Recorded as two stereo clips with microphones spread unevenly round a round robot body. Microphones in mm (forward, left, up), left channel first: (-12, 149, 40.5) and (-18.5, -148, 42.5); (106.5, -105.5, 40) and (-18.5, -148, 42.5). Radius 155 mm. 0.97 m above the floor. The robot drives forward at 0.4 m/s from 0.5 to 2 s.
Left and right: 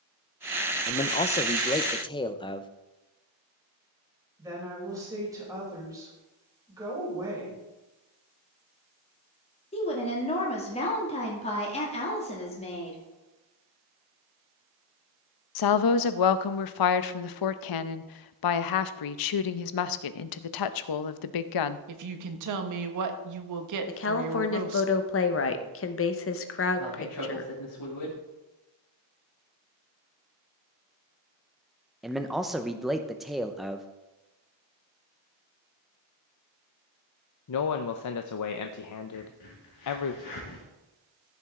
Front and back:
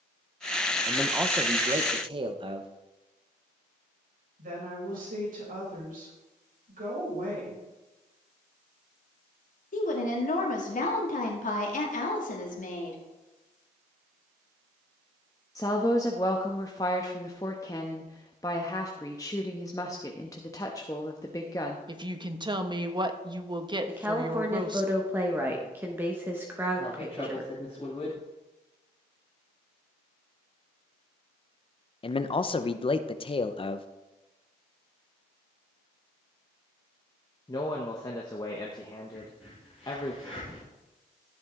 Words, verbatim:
And then also relate the tale of Then I will say to others, go away. See what an enormous Valentine pie Aunt Allison has made. Salvos of welcome were fired from the fort cannon by a half-breed shooting his musket into the touch hole of the big gun. If you can tell me what you will get the for California your roast. Photo playwright can base his crowd uh, picture. And then also relate the tale of No one will send us away empty-handed. Everything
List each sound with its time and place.
0.9 s a man speaking: 110° left, 0.6 m; by 2.7 s 160° left, 0.8 m
4.4 s a woman speaking: 170° right, 5 m
9.7 s a woman speaking: 20° left, 2.5 m
15.6 s a woman speaking: 95° left, 0.8 m
21.9 s a woman speaking: 105° right, 1.5 m
23.9 s a woman speaking: 120° left, 1.1 m
26.8 s a man speaking: 105° left, 4 m
32.0 s a man speaking: straight ahead, 0.7 m
37.5 s a man speaking: 80° left, 0.7 m
39.1 s a crack: 105° left, 4.5 m